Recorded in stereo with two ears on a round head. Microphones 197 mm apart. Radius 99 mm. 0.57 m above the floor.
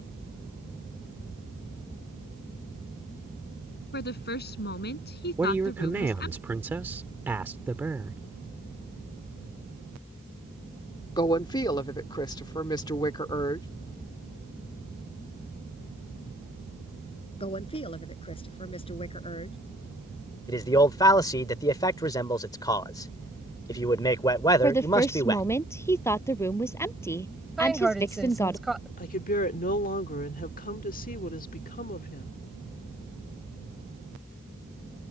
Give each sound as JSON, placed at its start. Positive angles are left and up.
{"t": 3.9, "sound": "a woman speaking", "side_deg": 50}
{"t": 5.4, "sound": "a woman speaking", "side_deg": -10}
{"t": 11.2, "sound": "a woman speaking", "side_deg": 20}
{"t": 17.4, "sound": "a woman speaking", "side_deg": 25}
{"t": 20.5, "sound": "a man speaking", "side_deg": 15}
{"t": 24.6, "sound": "a woman speaking", "side_deg": 10}
{"t": 27.6, "sound": "a woman speaking", "side_deg": 0}
{"t": 29.0, "sound": "a woman speaking", "side_deg": 40}